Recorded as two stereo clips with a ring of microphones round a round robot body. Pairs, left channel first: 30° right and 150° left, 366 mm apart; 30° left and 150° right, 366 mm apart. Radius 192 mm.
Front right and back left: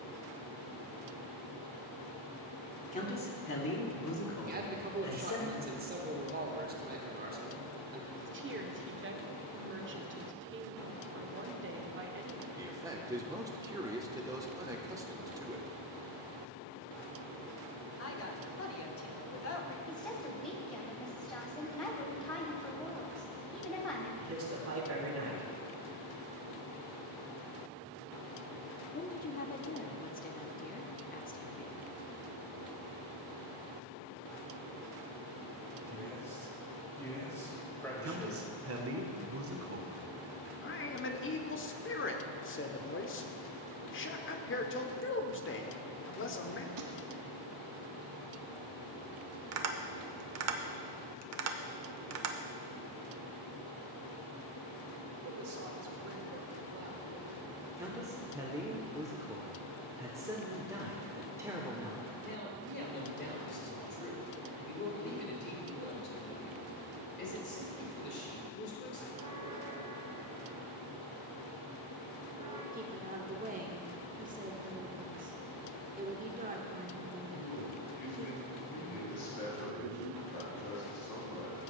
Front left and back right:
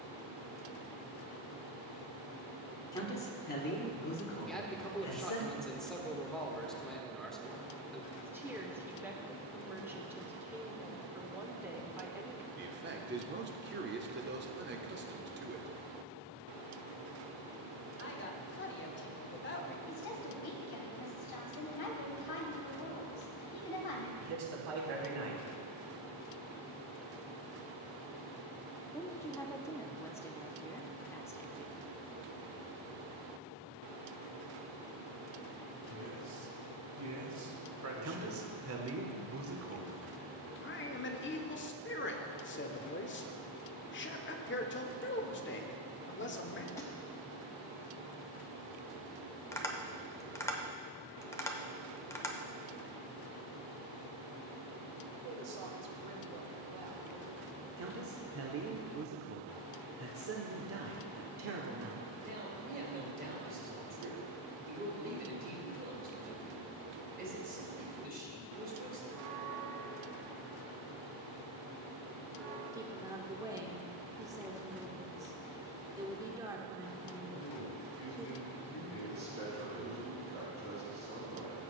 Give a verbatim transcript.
Helene Uzuko Adding a couple of and said, shotguns and several revolvers to my own arsenal. In tears, he begged the merchant to detain him for one day by any The means. effect is most curious to those unaccustomed to it. I got plenty of tea without It's just a weekend, Missus Johnson, and I wouldn't hide you for worlds, even if I'm It's the fight every night. When did you have a dinner Wednesday night, dear? Asked Helene. Yes, yes, Countess Helene Uzuko. I am an evil spirit, said a voice. Shut up here till doomsday, unless a man... Countess Helene Uzuko had suddenly died in a terrible manner. Now, we have no doubt this is all true. We will believe it indeed if you will, Mister W. Is it simply foolish you wish to explain? Keep him out of the way, he said in a low voice. It will be dark when I come in. Oh, you've been reading this letter into Captain's sunlight.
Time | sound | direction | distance
2.9 | a man speaking | 30° right | 1.5 m
4.4 | a man speaking | 115° left | 1.3 m
8.2 | a woman speaking | 130° left | 0.9 m
12.6 | a man speaking | 140° right | 1.0 m
18.0 | a woman speaking | 10° right | 1.2 m
19.9 | a woman speaking | 50° left | 1.9 m
24.2 | a man speaking | 160° right | 3 m
28.9 | a woman speaking | 40° right | 0.8 m
35.8 | a man speaking | 110° right | 1.8 m
38.0 | a man speaking | straight behind | 1.2 m
40.6 | a man speaking | 5° right | 0.9 m
46.8 | a thud | 115° left | 1.1 m
49.5 | tapping | 110° left | 0.7 m
55.2 | a woman speaking | 160° right | 1.9 m
57.8 | a man speaking | 135° right | 0.9 m
62.2 | a man speaking | 90° right | 3 m
69.1 | a bell | 160° right | 2.5 m
72.7 | a woman speaking | 145° left | 1.2 m
77.3 | a man speaking | 5° left | 3.5 m
79.1 | a man speaking | 80° right | 2.5 m